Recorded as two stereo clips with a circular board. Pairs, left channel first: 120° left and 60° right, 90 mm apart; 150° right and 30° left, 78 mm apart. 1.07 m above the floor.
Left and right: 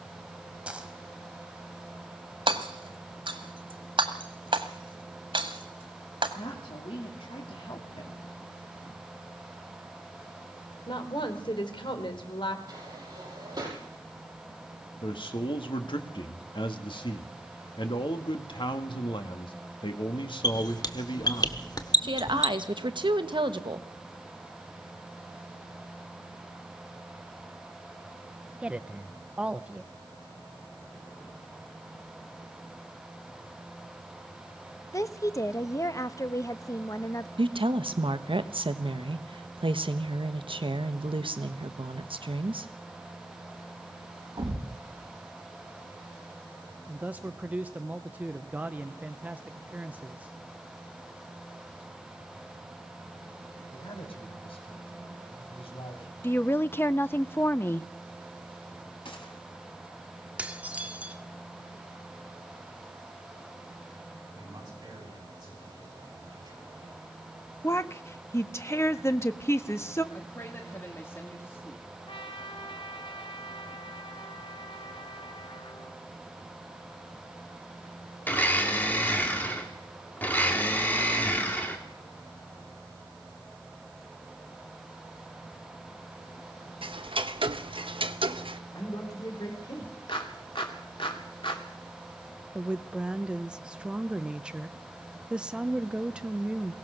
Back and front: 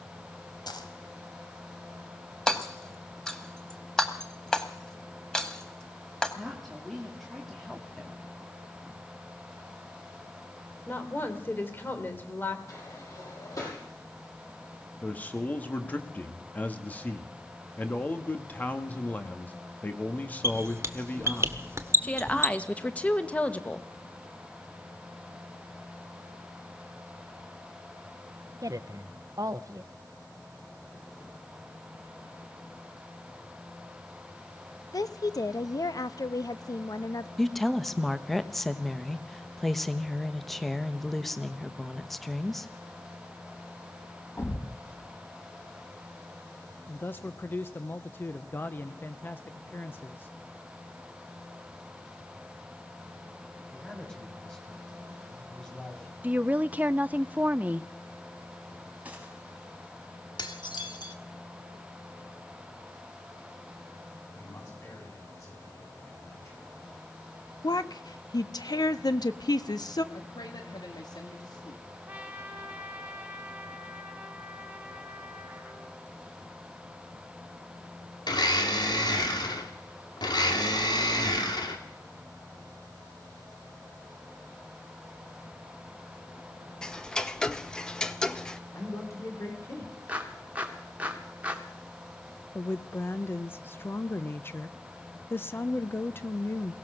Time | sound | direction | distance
0.7 | a dropped coin | 135° right | 1.8 m
2.5 | hammering | 70° right | 1.8 m
6.3 | a woman speaking | 120° left | 2.5 m
10.9 | a woman speaking | 145° left | 3 m
12.7 | a sliding door | 105° right | 8 m
15.0 | a man speaking | 145° left | 2 m
20.4 | a squeak | 80° left | 1.4 m
22.0 | a woman speaking | 80° right | 1.3 m
28.6 | a woman speaking | 15° left | 0.8 m
34.9 | a woman speaking | 175° left | 0.9 m
37.4 | a woman speaking | 65° right | 1.1 m
44.4 | a thud | 90° right | 2.5 m
46.9 | a man speaking | 115° right | 0.9 m
53.7 | a man speaking | 130° left | 6 m
56.2 | a woman speaking | 80° left | 0.5 m
59.0 | a gunshot | 100° left | 4.5 m
60.4 | dishes clattering | 135° right | 1.7 m
64.3 | a man speaking | 105° right | 8 m
67.6 | a woman speaking | straight behind | 1.2 m
70.1 | a man speaking | 175° right | 2 m
72.1 | a trumpet | 100° left | 2.5 m
78.3 | a blender | 170° right | 2.5 m
86.8 | ticking | 70° right | 1.0 m
88.7 | a man speaking | 160° left | 4.5 m
90.1 | a clap | 100° left | 2.5 m
92.5 | a woman speaking | 130° right | 0.8 m